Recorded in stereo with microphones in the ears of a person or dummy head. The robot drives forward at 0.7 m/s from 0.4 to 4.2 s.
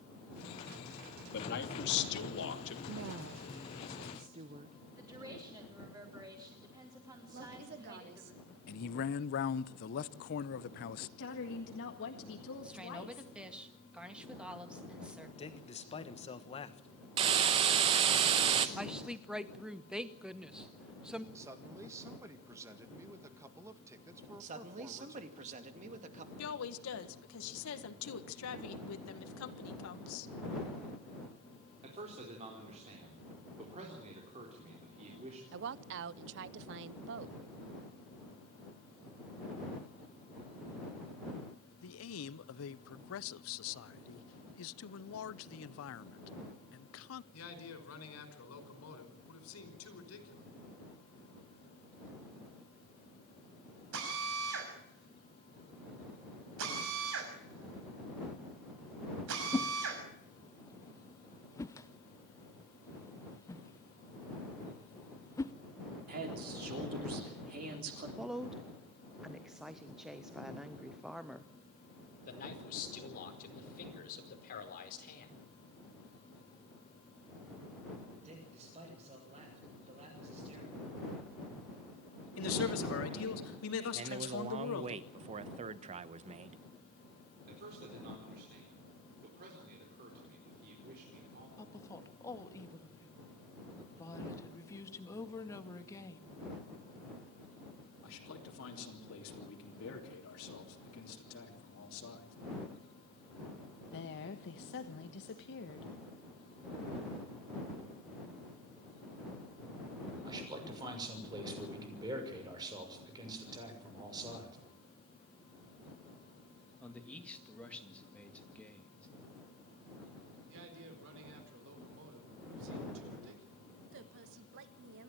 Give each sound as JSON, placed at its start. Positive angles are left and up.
{"t": 1.3, "sound": "a man speaking", "side_deg": 55, "distance_m": 3.0}
{"t": 2.9, "sound": "a woman speaking", "side_deg": -85, "distance_m": 0.7}
{"t": 5.0, "sound": "a woman speaking", "side_deg": -15, "distance_m": 4.0}
{"t": 7.3, "sound": "a woman speaking", "side_deg": -50, "distance_m": 3.0}
{"t": 8.7, "sound": "a man speaking", "side_deg": 50, "distance_m": 0.7}
{"t": 11.2, "sound": "a woman speaking", "side_deg": 70, "distance_m": 1.8}
{"t": 12.6, "sound": "a woman speaking", "side_deg": -5, "distance_m": 2.0}
{"t": 15.4, "sound": "a man speaking", "side_deg": 30, "distance_m": 1.5}
{"t": 17.2, "sound": "a hiss", "side_deg": -25, "distance_m": 0.8}
{"t": 18.8, "sound": "a woman speaking", "side_deg": -5, "distance_m": 1.1}
{"t": 21.4, "sound": "a man speaking", "side_deg": -15, "distance_m": 1.9}
{"t": 24.4, "sound": "a man speaking", "side_deg": -40, "distance_m": 2.5}
{"t": 26.4, "sound": "a woman speaking", "side_deg": 80, "distance_m": 1.6}
{"t": 31.8, "sound": "a man speaking", "side_deg": -40, "distance_m": 3.5}
{"t": 35.5, "sound": "a woman speaking", "side_deg": -70, "distance_m": 0.8}
{"t": 41.8, "sound": "a man speaking", "side_deg": 75, "distance_m": 0.8}
{"t": 47.3, "sound": "a man speaking", "side_deg": 85, "distance_m": 5.0}
{"t": 53.9, "sound": "a drill", "side_deg": -80, "distance_m": 6.0}
{"t": 59.5, "sound": "a whoosh", "side_deg": 15, "distance_m": 0.6}
{"t": 66.1, "sound": "a man speaking", "side_deg": -45, "distance_m": 3.5}
{"t": 68.2, "sound": "a woman speaking", "side_deg": -5, "distance_m": 0.8}
{"t": 72.3, "sound": "a man speaking", "side_deg": 50, "distance_m": 5.0}
{"t": 78.2, "sound": "a man speaking", "side_deg": -35, "distance_m": 7.5}
{"t": 82.4, "sound": "a man speaking", "side_deg": 80, "distance_m": 2.5}
{"t": 83.9, "sound": "a man speaking", "side_deg": -35, "distance_m": 1.0}
{"t": 87.5, "sound": "a man speaking", "side_deg": -55, "distance_m": 4.5}
{"t": 91.6, "sound": "a woman speaking", "side_deg": 15, "distance_m": 2.0}
{"t": 98.0, "sound": "a man speaking", "side_deg": 80, "distance_m": 3.0}
{"t": 103.9, "sound": "a woman speaking", "side_deg": 60, "distance_m": 1.3}
{"t": 110.2, "sound": "a man speaking", "side_deg": -25, "distance_m": 6.5}
{"t": 116.8, "sound": "a man speaking", "side_deg": 5, "distance_m": 2.0}
{"t": 120.5, "sound": "a man speaking", "side_deg": -70, "distance_m": 4.5}
{"t": 123.9, "sound": "a woman speaking", "side_deg": -65, "distance_m": 1.6}